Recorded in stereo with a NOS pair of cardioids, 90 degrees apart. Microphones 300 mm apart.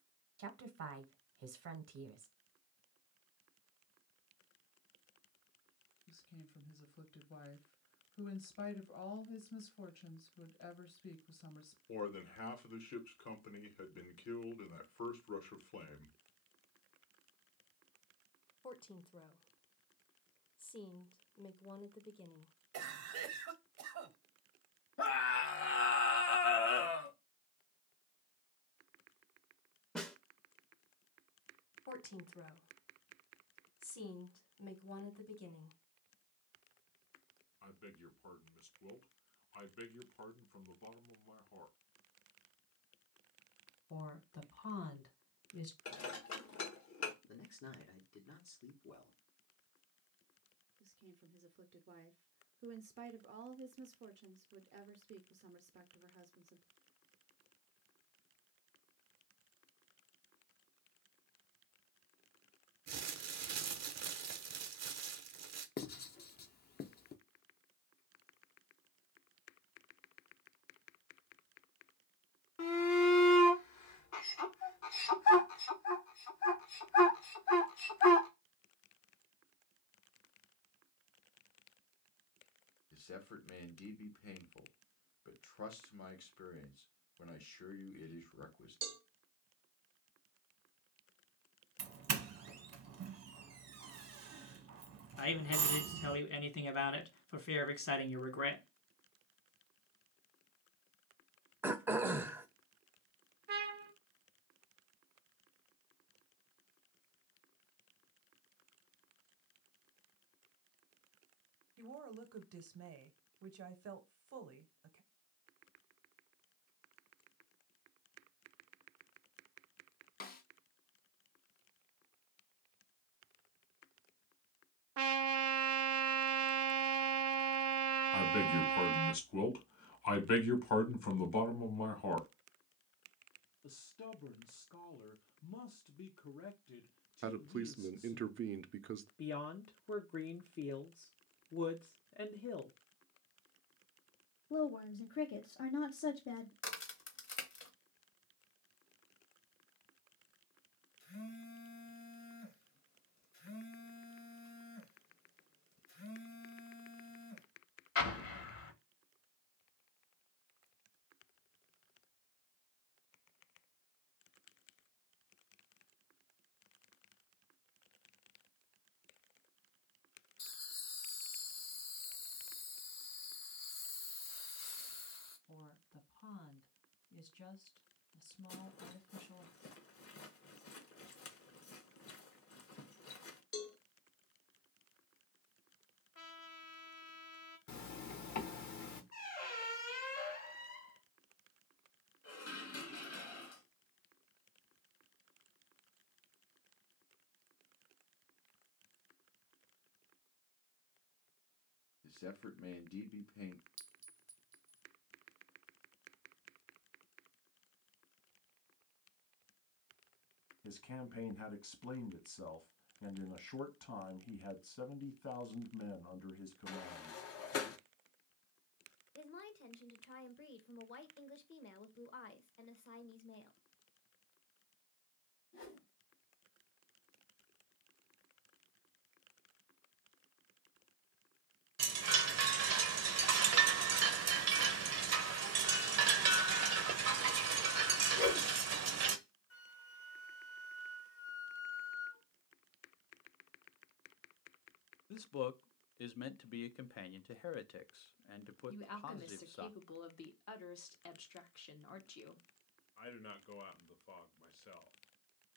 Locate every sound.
0.4 s a woman speaking: 60° right, 1.0 m
6.1 s a woman speaking: 60° left, 1.4 m
11.9 s a man speaking: 65° left, 1.2 m
18.6 s a woman speaking: 15° left, 0.6 m
22.7 s a cough: 55° right, 0.9 m
25.0 s a scream: 45° left, 1.1 m
29.9 s a snare drum: straight ahead, 0.6 m
31.9 s a woman speaking: 50° left, 1.3 m
37.6 s a man speaking: 50° left, 1.3 m
43.9 s a woman speaking: 50° left, 1.3 m
45.9 s dishes clattering: 65° left, 1.1 m
47.2 s a man speaking: 65° left, 1.0 m
50.8 s a woman speaking: 40° right, 0.6 m
62.9 s crumpling: 60° right, 0.8 m
65.8 s writing: 35° left, 0.6 m
72.6 s a shout: 65° left, 1.1 m
82.9 s a man speaking: 70° left, 1.3 m
88.8 s a cowbell: 60° right, 1.0 m
91.8 s a doorbell: 55° right, 1.1 m
95.2 s a man speaking: 45° left, 1.3 m
101.6 s throat clearing: 5° right, 0.6 m
103.5 s a trumpet: 35° right, 0.6 m
111.8 s a woman speaking: 50° right, 0.9 m
120.2 s a snare drum: 30° left, 0.5 m
125.0 s a trumpet: 55° right, 0.7 m
128.1 s a man speaking: 70° left, 1.4 m
133.6 s a man speaking: 60° left, 0.7 m
137.2 s a man speaking: 45° right, 0.6 m
139.2 s a woman speaking: 40° left, 0.5 m
144.5 s a woman speaking: 65° left, 0.7 m
146.6 s a crack: 45° left, 1.0 m
151.0 s a phone buzzing: 65° left, 1.4 m
157.9 s an explosion: 50° left, 1.2 m
170.4 s laughter: 60° left, 1.3 m
175.5 s a woman speaking: 55° left, 1.5 m
178.5 s a rattle: 50° left, 1.0 m
183.5 s a cowbell: 50° left, 0.8 m
186.2 s a trumpet: 50° left, 1.1 m
187.7 s a zipper: 65° left, 1.2 m
189.1 s a squeak: 30° left, 0.8 m
192.2 s dishes clattering: 50° left, 1.5 m
202.0 s a man speaking: 70° left, 0.7 m
203.8 s a clink: 55° right, 1.0 m
210.6 s a man speaking: 55° left, 1.5 m
216.7 s a sliding door: 50° left, 0.6 m
219.2 s a woman speaking: 40° left, 0.8 m
225.5 s a whoosh: 45° left, 1.1 m
231.8 s a chime: 60° right, 0.9 m
238.2 s a whoosh: 55° left, 1.3 m
239.5 s a flute: 50° left, 0.9 m
245.1 s a man speaking: 60° left, 0.5 m
248.7 s a woman speaking: 65° left, 0.9 m
253.0 s a man speaking: 45° left, 0.9 m